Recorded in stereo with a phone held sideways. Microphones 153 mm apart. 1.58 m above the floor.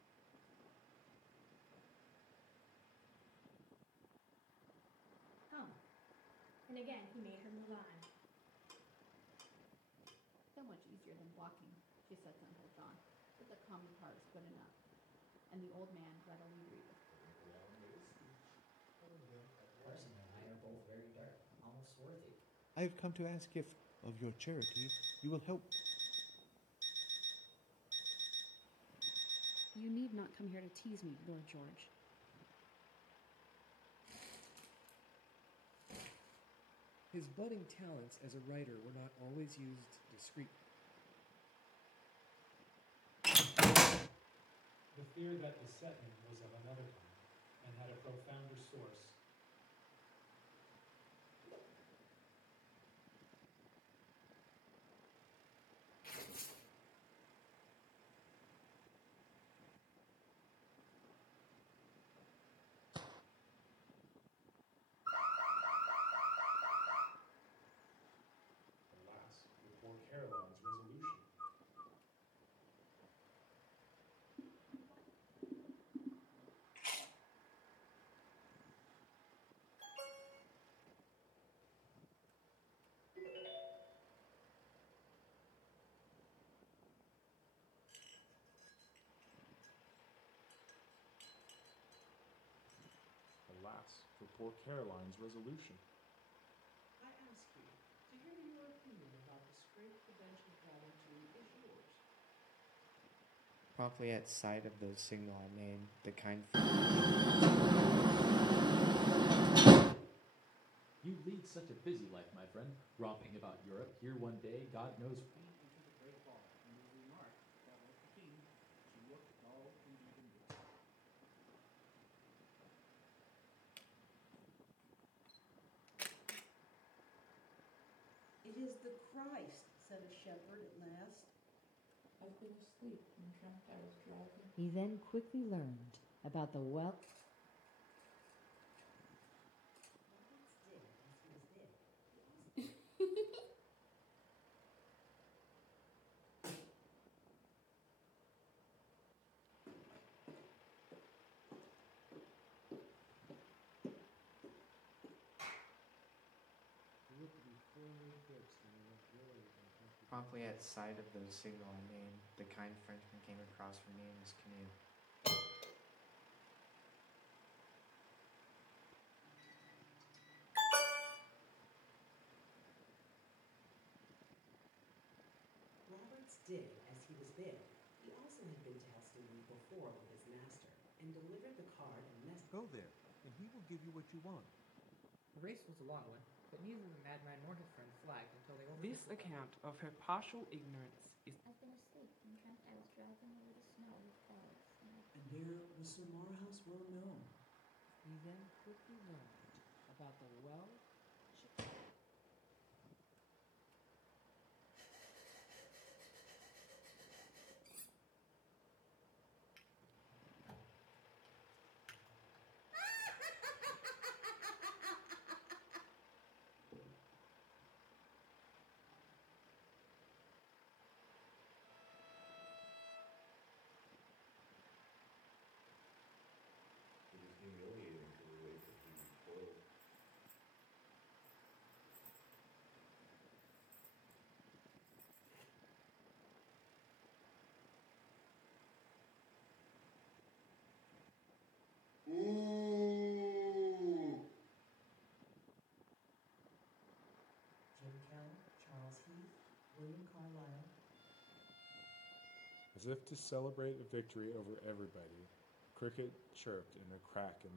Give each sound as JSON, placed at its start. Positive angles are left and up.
{"t": 5.5, "sound": "a woman speaking", "side_deg": -75, "distance_m": 3.5}
{"t": 8.0, "sound": "ticking", "side_deg": -20, "distance_m": 5.0}
{"t": 10.6, "sound": "a woman speaking", "side_deg": -40, "distance_m": 1.4}
{"t": 17.1, "sound": "a man speaking", "side_deg": -55, "distance_m": 6.5}
{"t": 19.8, "sound": "a man speaking", "side_deg": -45, "distance_m": 6.5}
{"t": 22.8, "sound": "a man speaking", "side_deg": 50, "distance_m": 0.6}
{"t": 24.6, "sound": "an alarm clock", "side_deg": -50, "distance_m": 1.6}
{"t": 29.8, "sound": "a woman speaking", "side_deg": 75, "distance_m": 0.6}
{"t": 34.0, "sound": "crumpling", "side_deg": -70, "distance_m": 3.0}
{"t": 37.1, "sound": "a man speaking", "side_deg": 65, "distance_m": 0.7}
{"t": 43.2, "sound": "a door slam", "side_deg": 0, "distance_m": 0.5}
{"t": 44.9, "sound": "a man speaking", "side_deg": -45, "distance_m": 5.5}
{"t": 51.4, "sound": "a whoosh", "side_deg": -50, "distance_m": 2.0}
{"t": 56.0, "sound": "tearing paper", "side_deg": 70, "distance_m": 1.9}
{"t": 63.0, "sound": "a gunshot", "side_deg": -30, "distance_m": 0.7}
{"t": 65.1, "sound": "an alarm", "side_deg": -25, "distance_m": 6.5}
{"t": 68.9, "sound": "a man speaking", "side_deg": -80, "distance_m": 5.0}
{"t": 70.3, "sound": "a bird", "side_deg": 15, "distance_m": 0.7}
{"t": 74.4, "sound": "boiling", "side_deg": -5, "distance_m": 1.2}
{"t": 76.8, "sound": "chewing", "side_deg": 65, "distance_m": 2.5}
{"t": 79.8, "sound": "an alarm", "side_deg": -50, "distance_m": 9.0}
{"t": 83.2, "sound": "a ringtone", "side_deg": -75, "distance_m": 6.5}
{"t": 87.9, "sound": "a clink", "side_deg": -60, "distance_m": 3.5}
{"t": 93.5, "sound": "a man speaking", "side_deg": 35, "distance_m": 1.1}
{"t": 97.0, "sound": "a woman speaking", "side_deg": -80, "distance_m": 5.0}
{"t": 103.8, "sound": "a man speaking", "side_deg": -60, "distance_m": 0.7}
{"t": 106.5, "sound": "a door slam", "side_deg": -30, "distance_m": 0.7}
{"t": 111.0, "sound": "a man speaking", "side_deg": 0, "distance_m": 1.5}
{"t": 115.3, "sound": "a man speaking", "side_deg": -60, "distance_m": 2.5}
{"t": 120.5, "sound": "a gunshot", "side_deg": -20, "distance_m": 1.3}
{"t": 123.8, "sound": "a camera shutter", "side_deg": 10, "distance_m": 1.6}
{"t": 128.4, "sound": "a woman speaking", "side_deg": 70, "distance_m": 3.0}
{"t": 132.2, "sound": "a woman speaking", "side_deg": -65, "distance_m": 7.0}
{"t": 134.6, "sound": "a woman speaking", "side_deg": 45, "distance_m": 0.5}
{"t": 137.0, "sound": "cutlery clinking", "side_deg": -70, "distance_m": 6.0}
{"t": 140.1, "sound": "a woman speaking", "side_deg": -80, "distance_m": 5.0}
{"t": 142.6, "sound": "a giggle", "side_deg": 45, "distance_m": 2.5}
{"t": 146.4, "sound": "a snare drum", "side_deg": -20, "distance_m": 6.0}
{"t": 149.7, "sound": "footsteps", "side_deg": -15, "distance_m": 6.0}
{"t": 155.4, "sound": "a clap", "side_deg": -45, "distance_m": 6.5}
{"t": 157.1, "sound": "a man speaking", "side_deg": -75, "distance_m": 1.5}
{"t": 160.1, "sound": "a man speaking", "side_deg": -5, "distance_m": 2.0}
{"t": 165.2, "sound": "a bell", "side_deg": 45, "distance_m": 2.5}
{"t": 169.2, "sound": "a microwave", "side_deg": -25, "distance_m": 3.0}
{"t": 170.6, "sound": "an alarm", "side_deg": -15, "distance_m": 4.5}
{"t": 175.9, "sound": "a woman speaking", "side_deg": -90, "distance_m": 5.0}
{"t": 182.5, "sound": "a man speaking", "side_deg": 20, "distance_m": 0.9}
{"t": 185.3, "sound": "a man speaking", "side_deg": -75, "distance_m": 1.4}
{"t": 188.8, "sound": "a woman speaking", "side_deg": -10, "distance_m": 1.1}
{"t": 191.4, "sound": "a woman speaking", "side_deg": -85, "distance_m": 2.0}
{"t": 195.1, "sound": "a woman speaking", "side_deg": 75, "distance_m": 3.0}
{"t": 198.0, "sound": "a woman speaking", "side_deg": 45, "distance_m": 1.4}
{"t": 201.6, "sound": "a gunshot", "side_deg": -55, "distance_m": 1.4}
{"t": 204.7, "sound": "breathing", "side_deg": -70, "distance_m": 4.0}
{"t": 207.7, "sound": "cutlery clinking", "side_deg": -65, "distance_m": 1.8}
{"t": 209.6, "sound": "a drawer", "side_deg": 0, "distance_m": 5.5}
{"t": 212.7, "sound": "laughter", "side_deg": -70, "distance_m": 1.6}
{"t": 216.6, "sound": "a crack", "side_deg": -45, "distance_m": 2.5}
{"t": 221.6, "sound": "a violin", "side_deg": -30, "distance_m": 4.5}
{"t": 227.1, "sound": "a man speaking", "side_deg": -85, "distance_m": 5.0}
{"t": 228.6, "sound": "keys jangling", "side_deg": -60, "distance_m": 3.5}
{"t": 235.2, "sound": "tape being pulled", "side_deg": 15, "distance_m": 6.0}
{"t": 242.1, "sound": "a shout", "side_deg": -80, "distance_m": 4.5}
{"t": 247.8, "sound": "a woman speaking", "side_deg": -15, "distance_m": 6.5}
{"t": 250.9, "sound": "a violin", "side_deg": -60, "distance_m": 8.0}
{"t": 252.8, "sound": "a man speaking", "side_deg": 40, "distance_m": 0.7}